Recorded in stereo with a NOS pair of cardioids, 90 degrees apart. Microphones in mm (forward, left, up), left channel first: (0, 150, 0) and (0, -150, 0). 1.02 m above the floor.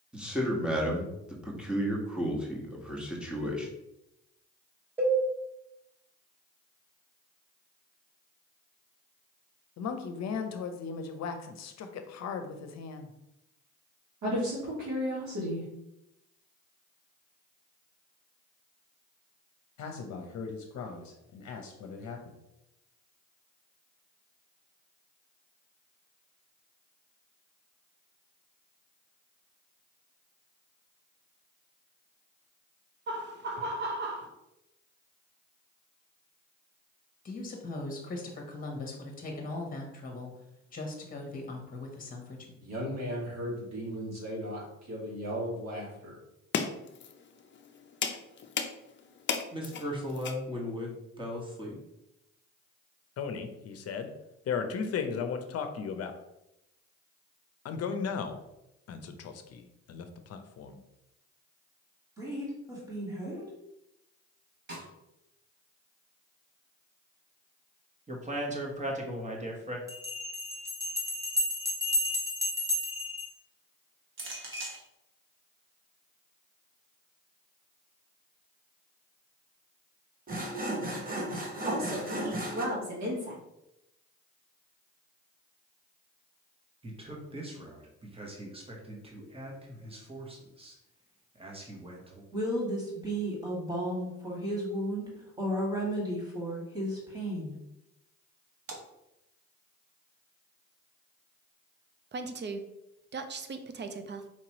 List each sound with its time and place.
0.1 s a man speaking: 5° right, 1.2 m
5.0 s a cowbell: 5° right, 1.1 m
9.8 s a woman speaking: 65° left, 0.7 m
14.2 s a woman speaking: 70° right, 2 m
19.8 s a man speaking: 70° left, 0.7 m
33.1 s laughter: 40° right, 0.7 m
37.2 s a woman speaking: 30° left, 1.1 m
42.6 s a man speaking: 60° right, 2.0 m
46.5 s chopping: 40° left, 0.5 m
49.5 s a man speaking: 15° right, 1.3 m
53.2 s a man speaking: 55° left, 0.6 m
57.6 s a man speaking: 55° left, 0.6 m
62.2 s a woman speaking: 10° right, 1.7 m
64.7 s a snare drum: 40° right, 2 m
68.1 s a man speaking: 25° right, 1.2 m
69.9 s a bell: 10° right, 1.1 m
74.2 s a clink: 40° right, 1.4 m
80.3 s sawing: 30° right, 1.0 m
81.7 s a woman speaking: 65° right, 1.9 m
86.8 s a man speaking: 20° right, 1.1 m
92.3 s a woman speaking: 15° right, 1.7 m
98.7 s a splash: 45° right, 0.9 m
102.1 s a woman speaking: 40° right, 0.6 m